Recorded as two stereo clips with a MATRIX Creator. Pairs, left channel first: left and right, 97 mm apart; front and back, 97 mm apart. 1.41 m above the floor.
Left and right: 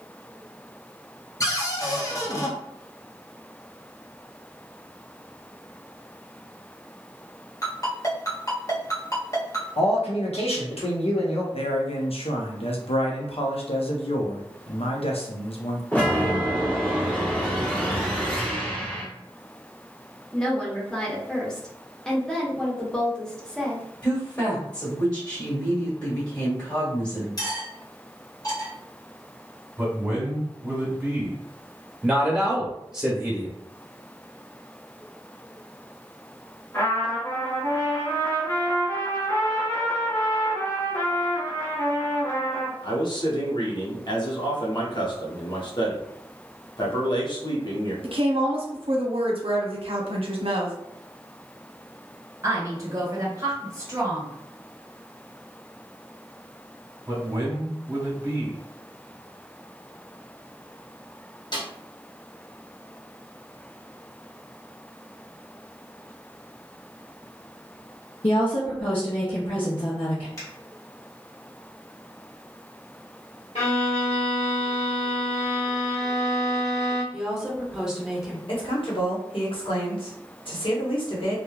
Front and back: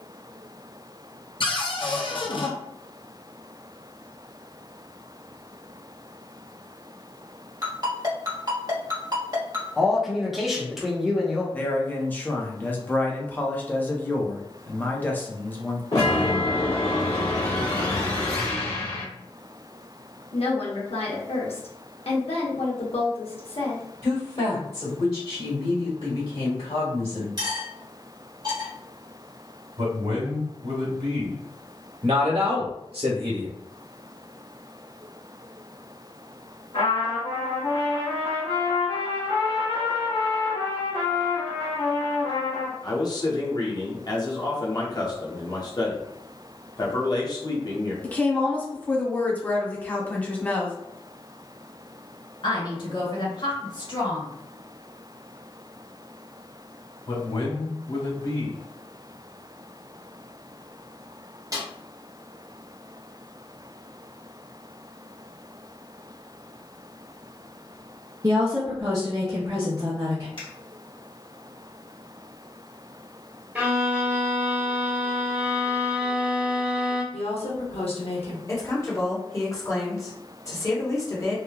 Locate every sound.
1.4 s a cupboard door: 35° left, 0.6 m
7.6 s a ringtone: 140° left, 1.2 m
9.8 s a man speaking: 90° left, 0.9 m
11.5 s a man speaking: 75° left, 0.7 m
15.9 s a chime: 15° left, 1.3 m
20.3 s a woman speaking: 10° left, 1.0 m
24.0 s a woman speaking: 20° left, 1.6 m
27.4 s cutlery clinking: 140° left, 1.3 m
29.8 s a man speaking: 155° right, 1.0 m
32.0 s a man speaking: 170° right, 1.0 m
36.7 s a trumpet: 25° left, 1.1 m
42.8 s a man speaking: 50° left, 0.8 m
48.0 s a woman speaking: 75° right, 0.8 m
52.4 s a woman speaking: 30° right, 1.6 m
57.1 s a man speaking: 25° right, 1.4 m
61.5 s a snare drum: 125° left, 0.9 m
68.2 s a woman speaking: 125° left, 0.7 m
70.4 s a finger snap: 35° left, 1.8 m
73.5 s a violin: 105° left, 1.1 m
77.1 s a woman speaking: 5° right, 1.0 m
78.5 s a woman speaking: 60° left, 1.1 m